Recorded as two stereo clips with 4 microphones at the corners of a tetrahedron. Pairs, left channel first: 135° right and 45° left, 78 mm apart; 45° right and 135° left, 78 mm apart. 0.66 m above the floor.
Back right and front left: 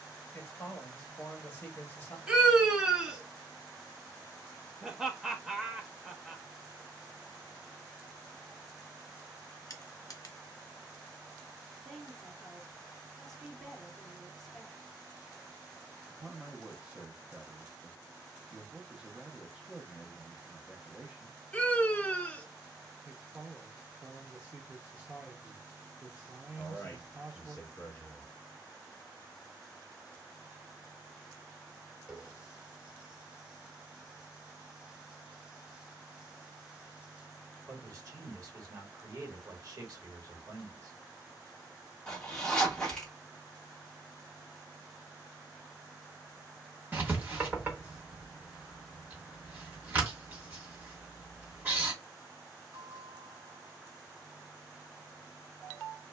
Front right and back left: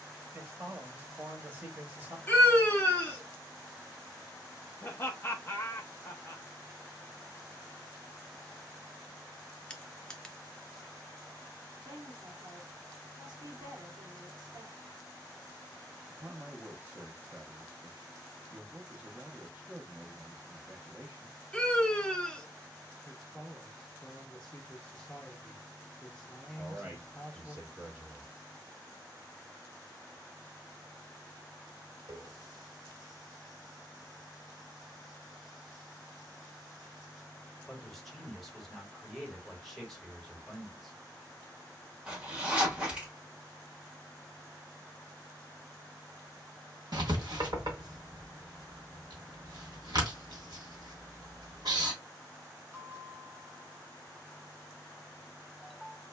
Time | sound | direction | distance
0.3 | a man speaking | 175° right | 0.9 m
2.3 | a scream | 20° right | 0.9 m
4.8 | laughter | 30° right | 0.6 m
9.7 | crushing | 120° right | 0.5 m
11.8 | a woman speaking | 140° left | 1.0 m
16.1 | a man speaking | 105° left | 0.5 m
21.5 | a scream | 100° right | 0.6 m
23.1 | a man speaking | 15° left | 0.5 m
26.6 | a man speaking | straight behind | 1.1 m
32.1 | a running tap | 120° left | 1.1 m
37.7 | a man speaking | 40° left | 1.2 m
42.1 | a zipper | 165° left | 1.2 m
46.9 | writing | 110° left | 0.9 m
52.7 | a bell | 85° left | 0.8 m